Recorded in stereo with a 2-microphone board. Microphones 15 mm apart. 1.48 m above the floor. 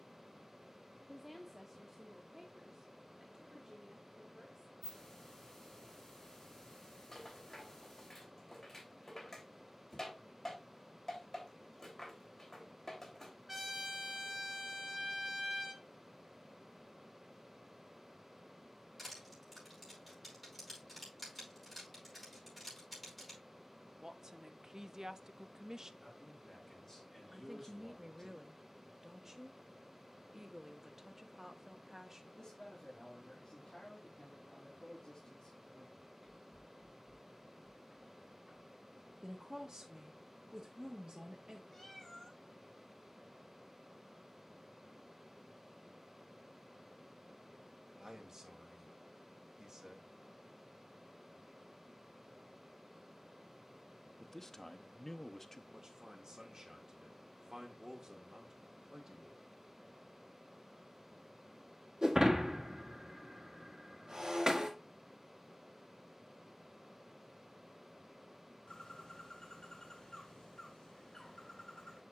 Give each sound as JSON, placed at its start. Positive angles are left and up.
{"t": 1.1, "sound": "a woman speaking", "side_deg": 0, "distance_m": 0.6}
{"t": 4.8, "sound": "a hiss", "side_deg": 25, "distance_m": 5.5}
{"t": 7.1, "sound": "a rattle", "side_deg": 25, "distance_m": 3.0}
{"t": 13.5, "sound": "a trumpet", "side_deg": -30, "distance_m": 2.5}
{"t": 19.0, "sound": "crushing", "side_deg": -5, "distance_m": 5.0}
{"t": 24.0, "sound": "a woman speaking", "side_deg": -40, "distance_m": 0.5}
{"t": 26.0, "sound": "a man speaking", "side_deg": 10, "distance_m": 5.0}
{"t": 27.3, "sound": "a woman speaking", "side_deg": -30, "distance_m": 0.8}
{"t": 32.3, "sound": "a man speaking", "side_deg": 35, "distance_m": 2.5}
{"t": 36.0, "sound": "running footsteps", "side_deg": -40, "distance_m": 5.5}
{"t": 39.2, "sound": "a woman speaking", "side_deg": -70, "distance_m": 1.4}
{"t": 41.7, "sound": "a cat meowing", "side_deg": 10, "distance_m": 5.5}
{"t": 48.0, "sound": "a man speaking", "side_deg": -45, "distance_m": 1.6}
{"t": 54.2, "sound": "a man speaking", "side_deg": 20, "distance_m": 0.6}
{"t": 55.7, "sound": "a man speaking", "side_deg": -50, "distance_m": 1.4}
{"t": 62.0, "sound": "breaking glass", "side_deg": -60, "distance_m": 1.7}
{"t": 68.7, "sound": "a bird", "side_deg": 65, "distance_m": 4.0}